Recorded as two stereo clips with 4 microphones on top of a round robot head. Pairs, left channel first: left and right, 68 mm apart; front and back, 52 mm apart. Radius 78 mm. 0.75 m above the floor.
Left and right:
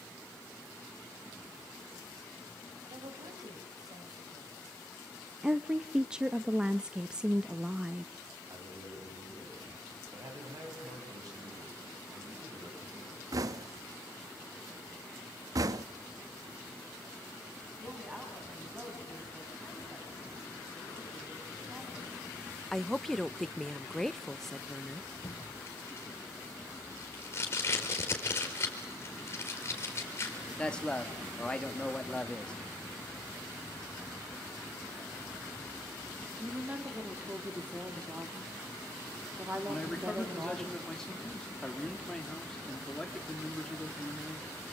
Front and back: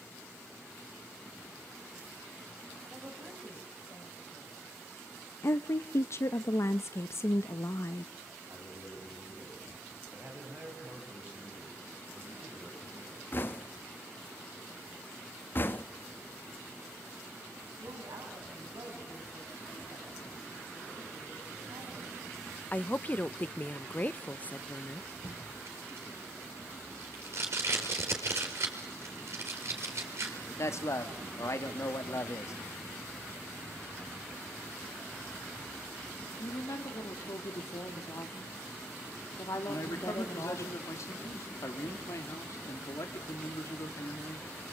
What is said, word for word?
Every feature of the landscape seemed alive. I hope you don't think me ungrateful, said Werner. That's love. Oh, I don't know what love is. You remember what I told you before in the garden? That I love you better than all the my siblings, I arranged my house and collected the members of the family.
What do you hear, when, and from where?
2.9 s a woman speaking: 110° right, 4.5 m
5.4 s a woman speaking: 15° right, 0.6 m
8.5 s a man speaking: 115° right, 7 m
13.3 s knocking: 55° right, 0.6 m
17.8 s a woman speaking: 165° right, 6 m
22.7 s a woman speaking: 10° left, 0.5 m
25.2 s tape being pulled: 140° left, 4.5 m
30.6 s a man speaking: 15° left, 1.6 m
36.4 s a woman speaking: 20° right, 2.0 m
39.7 s a man speaking: 10° left, 2.5 m